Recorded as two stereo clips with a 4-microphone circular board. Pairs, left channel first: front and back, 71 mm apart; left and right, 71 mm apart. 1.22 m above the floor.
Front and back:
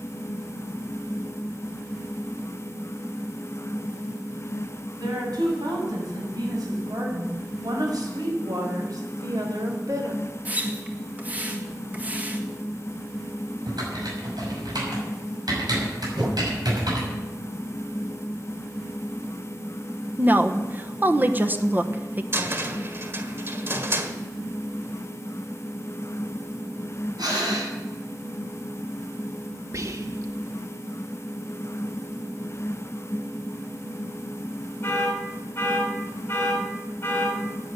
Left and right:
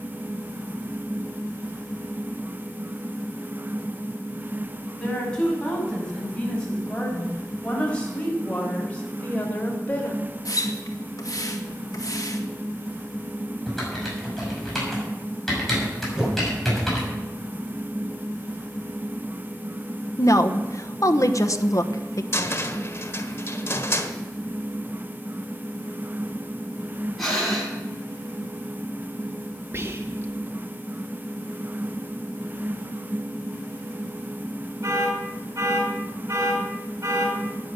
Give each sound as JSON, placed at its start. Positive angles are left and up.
{"t": 5.0, "sound": "a woman speaking", "azimuth_deg": 165, "distance_m": 7.0}
{"t": 10.4, "sound": "a splash", "azimuth_deg": 115, "distance_m": 1.7}
{"t": 13.7, "sound": "typing on a keyboard", "azimuth_deg": 175, "distance_m": 6.0}
{"t": 16.1, "sound": "a whoosh", "azimuth_deg": -175, "distance_m": 7.5}
{"t": 20.2, "sound": "a woman speaking", "azimuth_deg": 120, "distance_m": 1.0}
{"t": 22.3, "sound": "a cupboard door", "azimuth_deg": 135, "distance_m": 1.5}
{"t": 27.2, "sound": "breathing", "azimuth_deg": 180, "distance_m": 8.5}
{"t": 29.7, "sound": "whispering", "azimuth_deg": -140, "distance_m": 1.6}
{"t": 34.8, "sound": "an alarm", "azimuth_deg": -50, "distance_m": 5.0}